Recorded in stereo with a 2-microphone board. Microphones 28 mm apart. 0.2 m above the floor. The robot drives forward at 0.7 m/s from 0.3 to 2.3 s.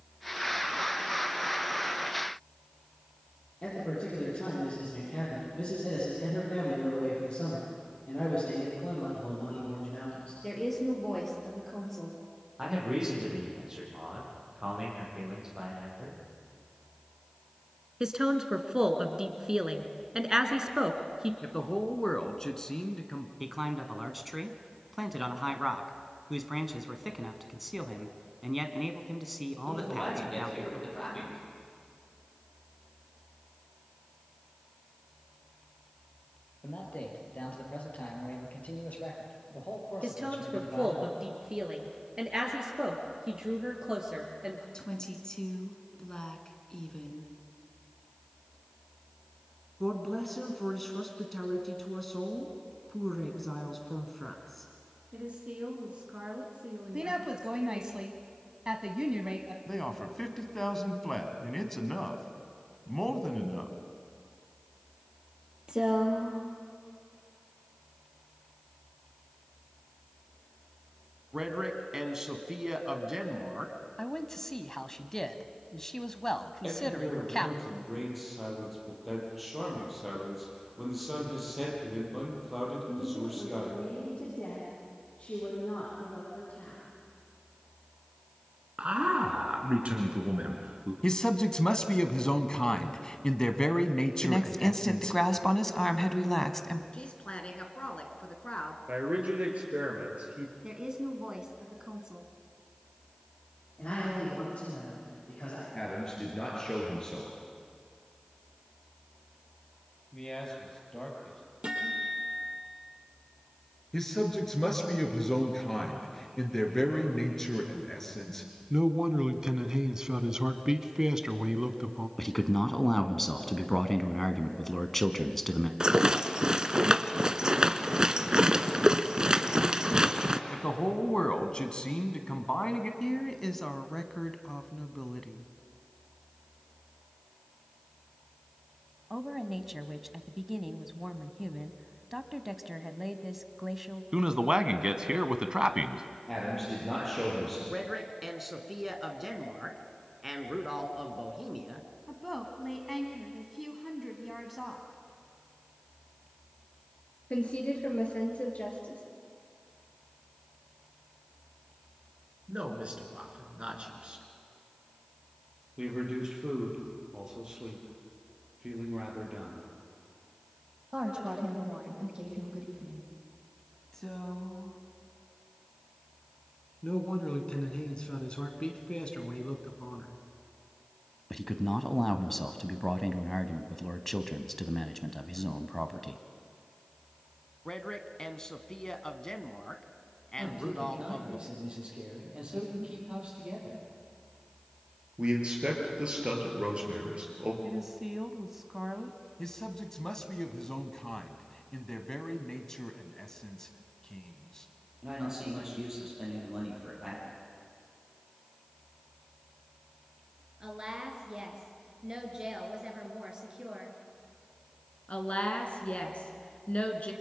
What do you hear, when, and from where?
3.6 s a man speaking: 50° left (ahead or behind), 6.5 m
10.4 s a woman speaking: 10° left (ahead or behind), 5 m
12.6 s a man speaking: 20° right (ahead or behind), 8 m
18.0 s a woman speaking: 25° right (ahead or behind), 1.8 m
21.4 s a man speaking: 25° left (ahead or behind), 1.8 m
23.4 s a man speaking: centre (ahead or behind), 1.6 m
29.7 s a man speaking: 20° left (ahead or behind), 8 m
36.6 s a man speaking: 75° left (ahead or behind), 5 m
40.0 s a woman speaking: 30° right (ahead or behind), 3 m
44.7 s a woman speaking: 30° left (ahead or behind), 2.5 m
49.8 s a woman speaking: 5° left (ahead or behind), 1.8 m
55.1 s a woman speaking: 55° right (ahead or behind), 2.5 m
56.9 s a woman speaking: 35° right (ahead or behind), 1.1 m
59.7 s a man speaking: 10° left (ahead or behind), 1.7 m
65.7 s a woman speaking: 40° right (ahead or behind), 5 m
71.3 s a man speaking: 20° right (ahead or behind), 1.8 m
74.0 s a man speaking: 20° left (ahead or behind), 1.0 m
76.6 s a man speaking: centre (ahead or behind), 6 m
82.9 s a woman speaking: 70° left (ahead or behind), 7 m
88.8 s a man speaking: 55° right (ahead or behind), 2.5 m
91.0 s a man speaking: 30° left (ahead or behind), 1.3 m
94.2 s a woman speaking: 15° left (ahead or behind), 1.2 m
96.9 s a woman speaking: 45° left (ahead or behind), 2.5 m
98.9 s a man speaking: 65° right (ahead or behind), 4 m
100.6 s a woman speaking: 25° right (ahead or behind), 1.8 m
103.8 s a man speaking: 55° left (ahead or behind), 8.5 m
105.7 s a man speaking: 30° left (ahead or behind), 4 m
110.1 s a man speaking: 30° left (ahead or behind), 4.5 m
111.6 s a guitar: 55° right (ahead or behind), 5.5 m
113.9 s a man speaking: 15° left (ahead or behind), 3.5 m
118.7 s a man speaking: 25° right (ahead or behind), 1.3 m
122.2 s a man speaking: 10° left (ahead or behind), 1.3 m
125.8 s a rattle: 30° right (ahead or behind), 0.8 m
130.5 s a man speaking: 35° left (ahead or behind), 1.7 m
133.0 s a woman speaking: 15° left (ahead or behind), 1.2 m
139.1 s a woman speaking: 10° right (ahead or behind), 1.1 m
144.1 s a man speaking: 35° right (ahead or behind), 1.2 m
146.3 s a man speaking: 10° left (ahead or behind), 5.5 m
147.7 s a man speaking: 5° right (ahead or behind), 2 m
152.1 s a woman speaking: centre (ahead or behind), 1.4 m
157.3 s a woman speaking: 60° left (ahead or behind), 4 m
162.5 s a man speaking: 45° right (ahead or behind), 3.5 m
165.8 s a man speaking: 25° right (ahead or behind), 5 m
170.9 s a woman speaking: 40° right (ahead or behind), 8 m
173.9 s a woman speaking: 15° left (ahead or behind), 1.7 m
176.8 s a man speaking: 40° left (ahead or behind), 2.5 m
181.3 s a man speaking: 10° left (ahead or behind), 1.0 m
187.7 s a man speaking: 25° left (ahead or behind), 1.3 m
190.4 s a man speaking: 40° right (ahead or behind), 7 m
195.2 s a man speaking: 45° right (ahead or behind), 4.5 m
197.6 s a woman speaking: 15° right (ahead or behind), 1.0 m
199.4 s a man speaking: 20° left (ahead or behind), 1.5 m
205.0 s a man speaking: 20° right (ahead or behind), 7.5 m
210.6 s a woman speaking: 30° right (ahead or behind), 3.5 m
215.1 s a woman speaking: 55° left (ahead or behind), 3 m